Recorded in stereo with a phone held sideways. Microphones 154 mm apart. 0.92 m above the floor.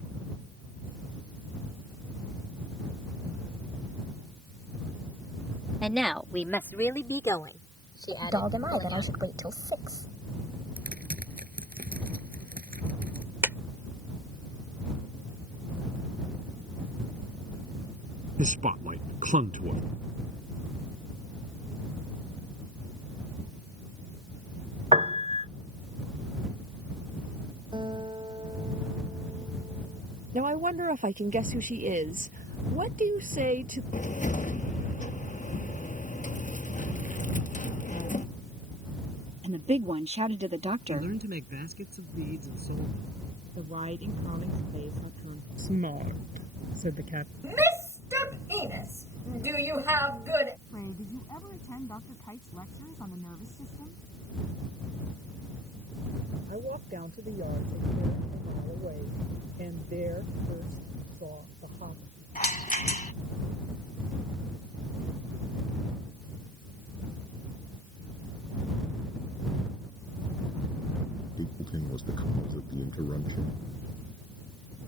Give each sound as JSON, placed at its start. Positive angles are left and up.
{"t": 5.8, "sound": "a woman speaking", "side_deg": -5}
{"t": 8.1, "sound": "a woman speaking", "side_deg": -25}
{"t": 10.8, "sound": "typing on a keyboard", "side_deg": -85}
{"t": 13.4, "sound": "a clap", "side_deg": -15}
{"t": 18.4, "sound": "a man speaking", "side_deg": -55}
{"t": 24.9, "sound": "a piano", "side_deg": -40}
{"t": 27.7, "sound": "a guitar", "side_deg": -30}
{"t": 30.3, "sound": "a woman speaking", "side_deg": -60}
{"t": 33.9, "sound": "a cupboard door", "side_deg": 55}
{"t": 39.4, "sound": "a woman speaking", "side_deg": -45}
{"t": 40.9, "sound": "a man speaking", "side_deg": -85}
{"t": 43.6, "sound": "a woman speaking", "side_deg": -45}
{"t": 45.6, "sound": "a woman speaking", "side_deg": -60}
{"t": 47.4, "sound": "a shout", "side_deg": -20}
{"t": 50.7, "sound": "a woman speaking", "side_deg": 20}
{"t": 56.5, "sound": "a woman speaking", "side_deg": -75}
{"t": 62.4, "sound": "a rattle", "side_deg": 60}
{"t": 71.4, "sound": "a man speaking", "side_deg": 30}